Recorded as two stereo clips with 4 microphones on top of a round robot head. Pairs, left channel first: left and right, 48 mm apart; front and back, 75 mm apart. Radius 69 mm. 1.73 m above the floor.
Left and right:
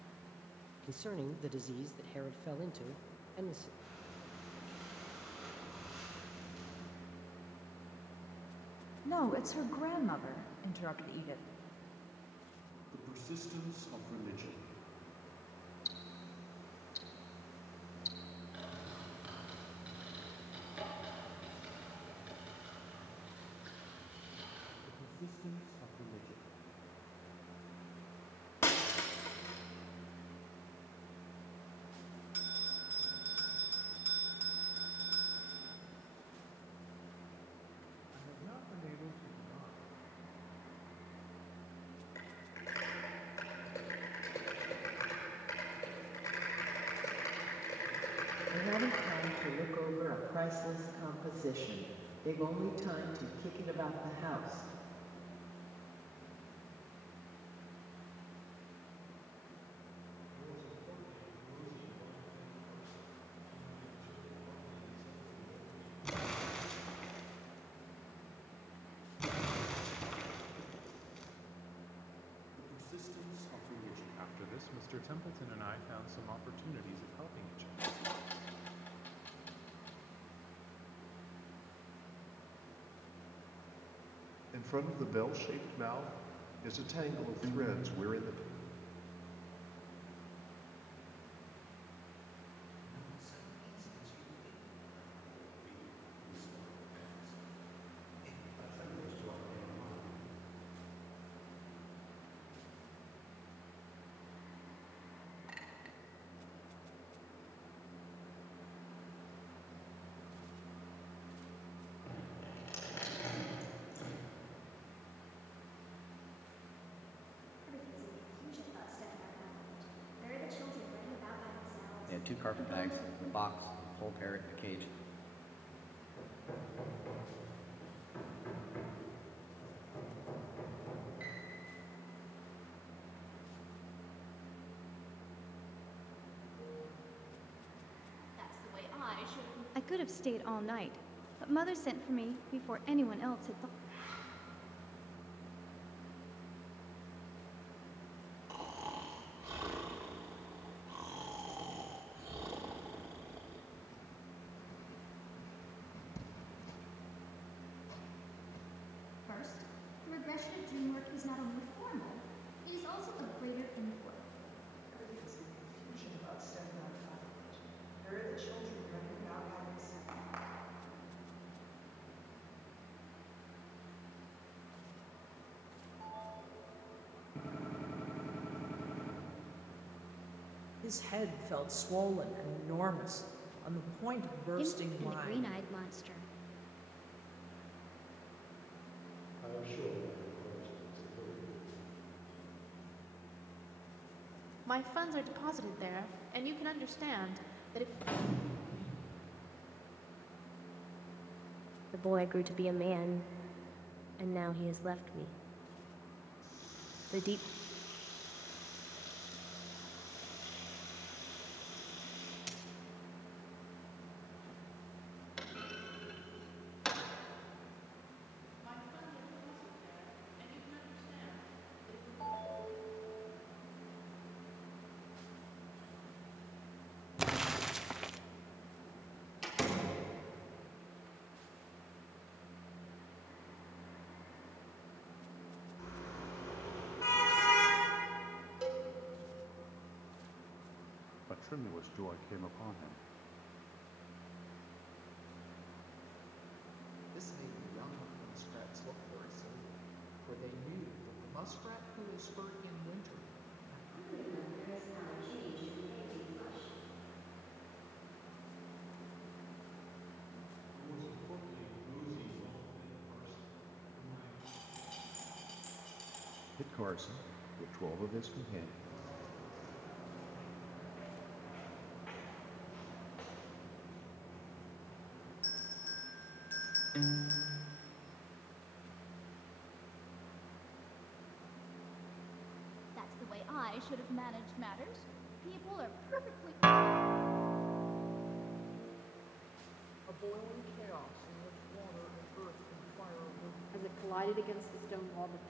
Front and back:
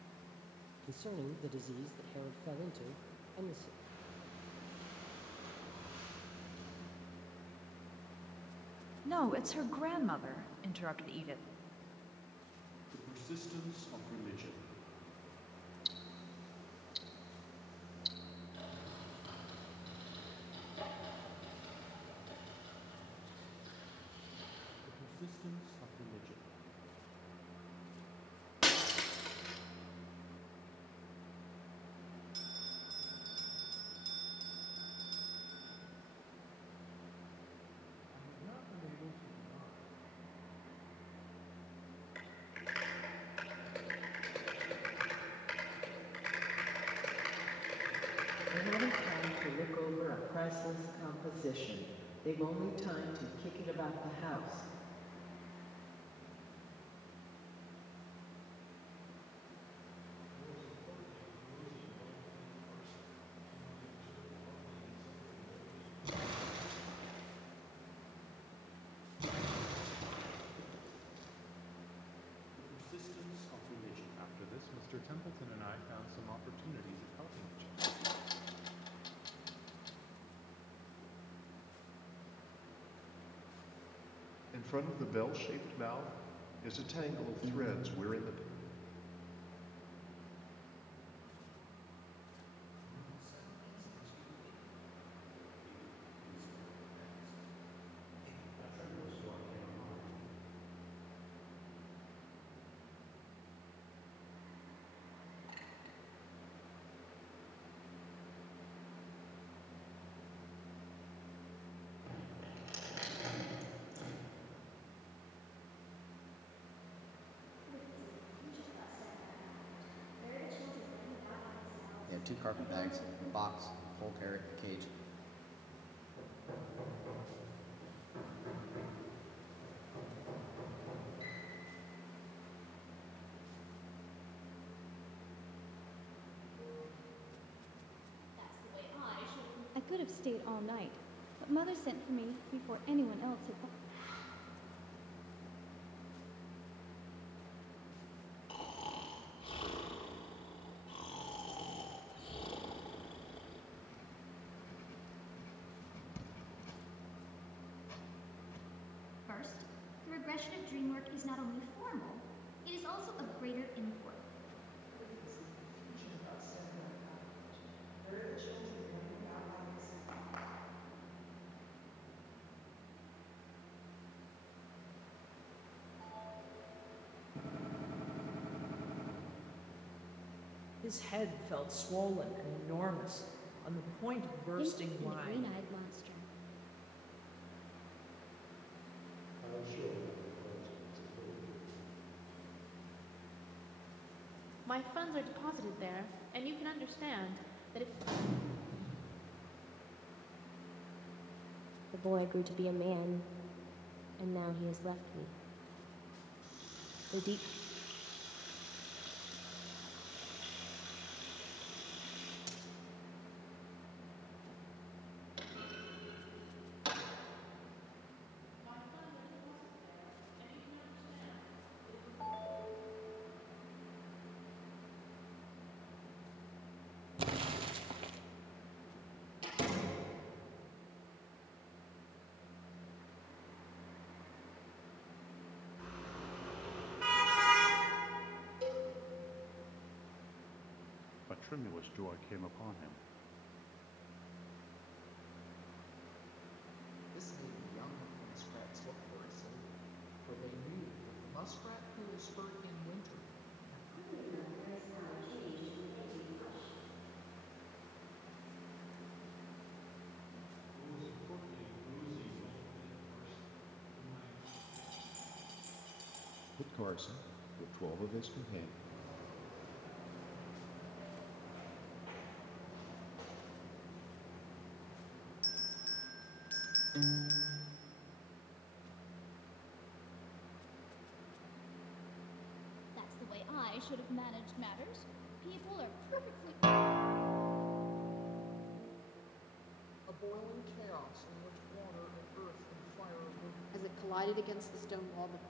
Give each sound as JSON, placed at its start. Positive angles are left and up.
{"t": 0.8, "sound": "a man speaking", "azimuth_deg": -155, "distance_m": 0.5}
{"t": 3.8, "sound": "breathing", "azimuth_deg": -175, "distance_m": 8.5}
{"t": 9.1, "sound": "a woman speaking", "azimuth_deg": 100, "distance_m": 0.9}
{"t": 12.9, "sound": "a man speaking", "azimuth_deg": -90, "distance_m": 2.5}
{"t": 15.8, "sound": "ticking", "azimuth_deg": 95, "distance_m": 0.6}
{"t": 18.5, "sound": "a bird", "azimuth_deg": -150, "distance_m": 7.5}
{"t": 24.9, "sound": "a man speaking", "azimuth_deg": 100, "distance_m": 1.0}
{"t": 28.6, "sound": "breaking glass", "azimuth_deg": 95, "distance_m": 1.4}
{"t": 32.3, "sound": "a bell", "azimuth_deg": -135, "distance_m": 0.9}
{"t": 38.1, "sound": "a man speaking", "azimuth_deg": -130, "distance_m": 1.3}
{"t": 42.1, "sound": "typing on a keyboard", "azimuth_deg": 95, "distance_m": 5.0}
{"t": 48.5, "sound": "a woman speaking", "azimuth_deg": -100, "distance_m": 2.0}
{"t": 60.3, "sound": "a man speaking", "azimuth_deg": -95, "distance_m": 8.5}
{"t": 66.0, "sound": "an explosion", "azimuth_deg": 165, "distance_m": 3.0}
{"t": 72.6, "sound": "a man speaking", "azimuth_deg": -85, "distance_m": 2.5}
{"t": 74.2, "sound": "a man speaking", "azimuth_deg": -115, "distance_m": 1.3}
{"t": 77.8, "sound": "a rattle", "azimuth_deg": 30, "distance_m": 0.7}
{"t": 84.5, "sound": "a man speaking", "azimuth_deg": -85, "distance_m": 1.4}
{"t": 87.4, "sound": "a guitar", "azimuth_deg": -155, "distance_m": 1.3}
{"t": 92.8, "sound": "a man speaking", "azimuth_deg": 180, "distance_m": 8.0}
{"t": 98.6, "sound": "a man speaking", "azimuth_deg": -115, "distance_m": 8.5}
{"t": 105.5, "sound": "a clink", "azimuth_deg": -155, "distance_m": 1.5}
{"t": 112.1, "sound": "dripping", "azimuth_deg": 125, "distance_m": 5.0}
{"t": 117.7, "sound": "a woman speaking", "azimuth_deg": -170, "distance_m": 4.0}
{"t": 122.1, "sound": "a man speaking", "azimuth_deg": 140, "distance_m": 1.3}
{"t": 126.2, "sound": "hammering", "azimuth_deg": 145, "distance_m": 5.5}
{"t": 131.2, "sound": "a piano", "azimuth_deg": -150, "distance_m": 8.0}
{"t": 136.6, "sound": "a piano", "azimuth_deg": 125, "distance_m": 7.0}
{"t": 138.4, "sound": "a woman speaking", "azimuth_deg": -160, "distance_m": 3.5}
{"t": 139.8, "sound": "a woman speaking", "azimuth_deg": 175, "distance_m": 0.6}
{"t": 143.8, "sound": "a zipper", "azimuth_deg": -145, "distance_m": 9.5}
{"t": 148.5, "sound": "snoring", "azimuth_deg": -35, "distance_m": 1.2}
{"t": 153.7, "sound": "writing", "azimuth_deg": 65, "distance_m": 1.6}
{"t": 159.3, "sound": "a woman speaking", "azimuth_deg": 75, "distance_m": 2.5}
{"t": 164.9, "sound": "a woman speaking", "azimuth_deg": -170, "distance_m": 9.0}
{"t": 170.1, "sound": "a crack", "azimuth_deg": -135, "distance_m": 7.0}
{"t": 176.0, "sound": "a ringtone", "azimuth_deg": -115, "distance_m": 4.5}
{"t": 177.3, "sound": "a gunshot", "azimuth_deg": 150, "distance_m": 8.5}
{"t": 180.8, "sound": "a woman speaking", "azimuth_deg": -100, "distance_m": 1.4}
{"t": 184.6, "sound": "a woman speaking", "azimuth_deg": 175, "distance_m": 0.9}
{"t": 189.4, "sound": "a man speaking", "azimuth_deg": 150, "distance_m": 6.0}
{"t": 194.7, "sound": "a woman speaking", "azimuth_deg": -110, "distance_m": 1.2}
{"t": 197.9, "sound": "a gunshot", "azimuth_deg": 145, "distance_m": 1.8}
{"t": 201.9, "sound": "a woman speaking", "azimuth_deg": -140, "distance_m": 0.5}
{"t": 206.4, "sound": "a running tap", "azimuth_deg": 105, "distance_m": 4.5}
{"t": 212.5, "sound": "a dropped coin", "azimuth_deg": 175, "distance_m": 1.1}
{"t": 215.4, "sound": "a clunk", "azimuth_deg": 170, "distance_m": 2.5}
{"t": 218.6, "sound": "a woman speaking", "azimuth_deg": -165, "distance_m": 5.5}
{"t": 222.2, "sound": "a ringtone", "azimuth_deg": 75, "distance_m": 2.5}
{"t": 227.2, "sound": "an explosion", "azimuth_deg": -170, "distance_m": 0.8}
{"t": 229.4, "sound": "a door slam", "azimuth_deg": 180, "distance_m": 4.0}
{"t": 235.8, "sound": "a car horn", "azimuth_deg": 100, "distance_m": 7.5}
{"t": 238.6, "sound": "a cowbell", "azimuth_deg": -160, "distance_m": 3.5}
{"t": 241.3, "sound": "a man speaking", "azimuth_deg": 60, "distance_m": 0.6}
{"t": 247.1, "sound": "a woman speaking", "azimuth_deg": -55, "distance_m": 1.6}
{"t": 253.9, "sound": "a woman speaking", "azimuth_deg": 170, "distance_m": 9.0}
{"t": 260.7, "sound": "a man speaking", "azimuth_deg": -105, "distance_m": 6.0}
{"t": 264.4, "sound": "cutlery clinking", "azimuth_deg": 170, "distance_m": 8.0}
{"t": 266.6, "sound": "a man speaking", "azimuth_deg": -35, "distance_m": 0.6}
{"t": 268.8, "sound": "footsteps", "azimuth_deg": -175, "distance_m": 4.0}
{"t": 275.4, "sound": "a bell", "azimuth_deg": 50, "distance_m": 0.7}
{"t": 276.9, "sound": "a guitar", "azimuth_deg": 150, "distance_m": 0.9}
{"t": 283.0, "sound": "a woman speaking", "azimuth_deg": 5, "distance_m": 0.6}
{"t": 286.6, "sound": "a guitar", "azimuth_deg": -140, "distance_m": 1.2}
{"t": 290.1, "sound": "a woman speaking", "azimuth_deg": 35, "distance_m": 1.1}
{"t": 293.7, "sound": "a woman speaking", "azimuth_deg": 30, "distance_m": 0.9}